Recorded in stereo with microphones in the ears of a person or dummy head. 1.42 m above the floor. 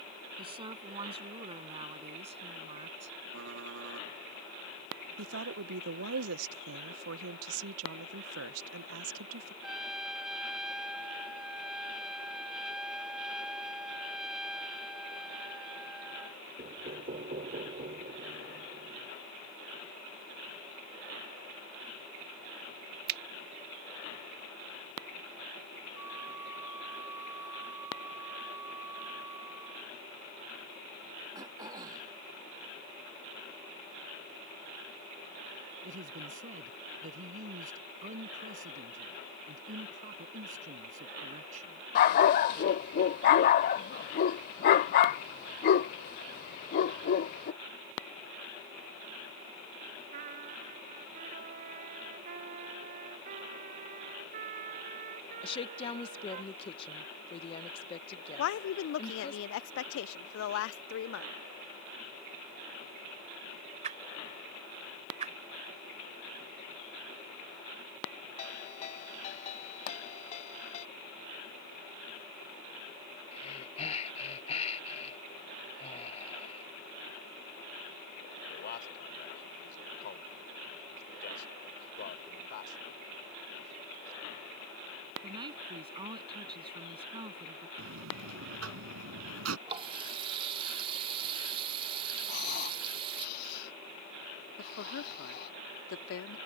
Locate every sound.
0.4 s a woman speaking: 25° right (ahead or behind); by 3.2 s 35° right (ahead or behind)
3.3 s typing on a keyboard: 75° right (ahead or behind)
5.2 s a woman speaking: 75° right (ahead or behind)
9.6 s a trumpet: 5° right (ahead or behind)
16.6 s knocking: 30° right (ahead or behind)
23.1 s a finger snap: 60° right (ahead or behind)
25.9 s a flute: 10° right (ahead or behind)
31.4 s throat clearing: 25° right (ahead or behind)
35.8 s a man speaking: 40° right (ahead or behind)
42.0 s a dog barking: 55° left (ahead or behind)
50.1 s a trumpet: 40° right (ahead or behind)
55.4 s a woman speaking: 30° left (ahead or behind)
58.4 s a woman speaking: 75° left (ahead or behind)
63.8 s a whoosh: 35° right (ahead or behind)
68.4 s a ringtone: 40° left (ahead or behind)
69.9 s a pop: 55° left (ahead or behind)
73.3 s breathing: 35° left (ahead or behind)
78.5 s a man speaking: 60° left (ahead or behind)
85.2 s a woman speaking: 25° right (ahead or behind)
87.8 s a buzzer: 85° right
89.7 s a running tap: 35° right (ahead or behind)
92.3 s breathing: 55° left (ahead or behind)
94.6 s a woman speaking: 85° left